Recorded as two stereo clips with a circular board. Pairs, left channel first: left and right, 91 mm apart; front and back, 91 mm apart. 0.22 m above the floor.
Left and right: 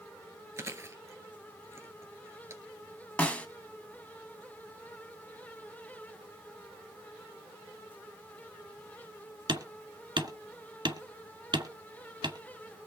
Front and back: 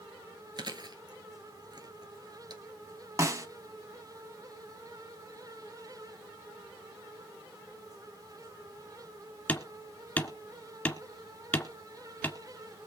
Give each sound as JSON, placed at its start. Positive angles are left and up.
{"t": 0.6, "sound": "chewing", "azimuth_deg": -145, "distance_m": 1.9}
{"t": 3.2, "sound": "a snare drum", "azimuth_deg": 155, "distance_m": 1.9}
{"t": 9.5, "sound": "hammering", "azimuth_deg": -70, "distance_m": 1.9}